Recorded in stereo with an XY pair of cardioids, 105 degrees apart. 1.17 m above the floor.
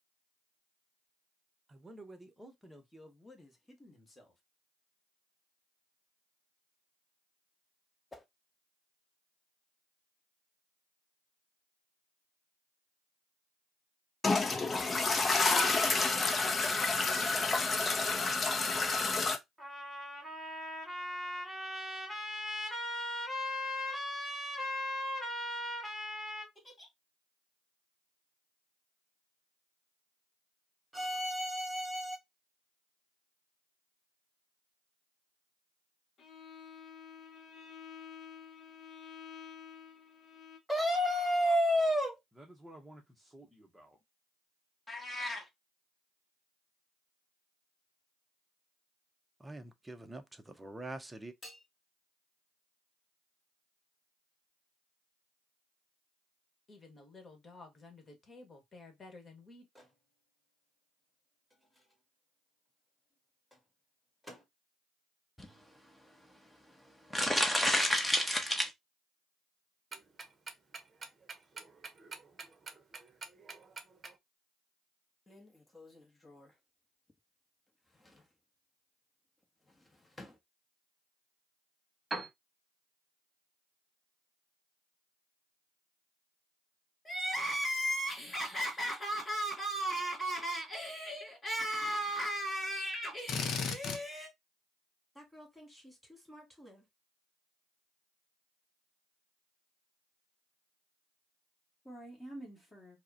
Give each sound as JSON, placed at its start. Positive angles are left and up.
{"t": 1.7, "sound": "a man speaking", "azimuth_deg": -30, "distance_m": 0.9}
{"t": 8.1, "sound": "a whoosh", "azimuth_deg": 15, "distance_m": 0.6}
{"t": 14.2, "sound": "a toilet flushing", "azimuth_deg": 30, "distance_m": 0.6}
{"t": 19.6, "sound": "a trumpet", "azimuth_deg": -5, "distance_m": 2.5}
{"t": 26.6, "sound": "a giggle", "azimuth_deg": 25, "distance_m": 2.5}
{"t": 30.9, "sound": "a violin", "azimuth_deg": -10, "distance_m": 1.0}
{"t": 36.2, "sound": "a violin", "azimuth_deg": 50, "distance_m": 0.9}
{"t": 40.7, "sound": "a scream", "azimuth_deg": 0, "distance_m": 2.5}
{"t": 42.3, "sound": "a man speaking", "azimuth_deg": -10, "distance_m": 0.9}
{"t": 44.9, "sound": "a cat meowing", "azimuth_deg": 20, "distance_m": 1.3}
{"t": 49.4, "sound": "a man speaking", "azimuth_deg": -15, "distance_m": 0.6}
{"t": 51.4, "sound": "a bell", "azimuth_deg": 20, "distance_m": 2.0}
{"t": 56.7, "sound": "a woman speaking", "azimuth_deg": 35, "distance_m": 1.4}
{"t": 59.8, "sound": "a microwave", "azimuth_deg": 5, "distance_m": 2.0}
{"t": 65.4, "sound": "crumpling", "azimuth_deg": 5, "distance_m": 0.9}
{"t": 69.9, "sound": "ticking", "azimuth_deg": -30, "distance_m": 0.8}
{"t": 75.3, "sound": "a drawer", "azimuth_deg": 15, "distance_m": 1.0}
{"t": 82.1, "sound": "a piano", "azimuth_deg": -20, "distance_m": 1.4}
{"t": 87.0, "sound": "crying", "azimuth_deg": 30, "distance_m": 2.5}
{"t": 93.3, "sound": "a drill", "azimuth_deg": 60, "distance_m": 0.7}
{"t": 95.2, "sound": "a woman speaking", "azimuth_deg": -5, "distance_m": 2.5}
{"t": 101.8, "sound": "a woman speaking", "azimuth_deg": 20, "distance_m": 1.7}